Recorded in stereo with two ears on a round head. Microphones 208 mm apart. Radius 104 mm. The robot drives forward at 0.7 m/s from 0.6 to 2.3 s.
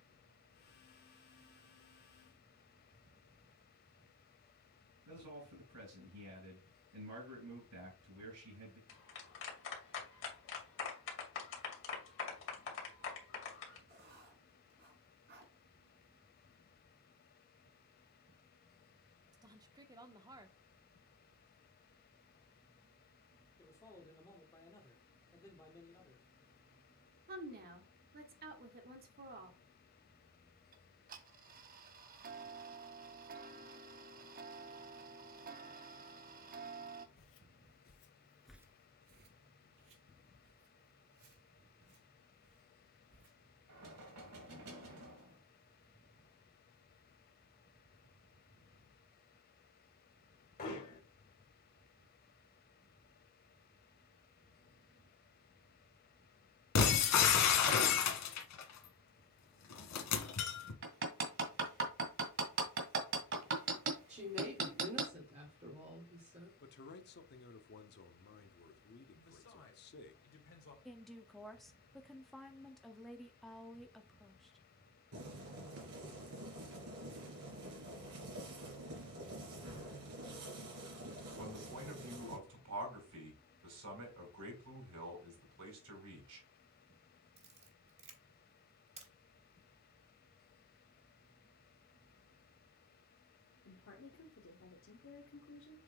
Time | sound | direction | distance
5.1 | a man speaking | 75° right (ahead or behind) | 4 m
8.9 | a clap | 55° left (ahead or behind) | 2.5 m
13.9 | writing | 50° right (ahead or behind) | 4.5 m
19.3 | a woman speaking | 15° right (ahead or behind) | 0.8 m
23.6 | a man speaking | 15° left (ahead or behind) | 1.1 m
27.3 | a woman speaking | 40° right (ahead or behind) | 1.4 m
30.7 | ticking | 40° right (ahead or behind) | 0.6 m
37.2 | footsteps | 60° left (ahead or behind) | 1.1 m
43.7 | knocking | 80° right | 2 m
50.6 | hammering | 35° left (ahead or behind) | 1.8 m
56.8 | breaking glass | 75° left (ahead or behind) | 1.5 m
60.8 | hammering | 55° right (ahead or behind) | 1.8 m
64.1 | a woman speaking | 30° right (ahead or behind) | 1.9 m
66.6 | a man speaking | 45° left (ahead or behind) | 0.8 m
69.2 | a man speaking | 60° left (ahead or behind) | 1.8 m
70.8 | a woman speaking | centre (ahead or behind) | 0.7 m
75.1 | boiling | 70° right (ahead or behind) | 3 m
81.4 | a man speaking | 75° right (ahead or behind) | 4 m
87.4 | a camera shutter | 30° right (ahead or behind) | 1.3 m
93.7 | a woman speaking | 55° left (ahead or behind) | 1.1 m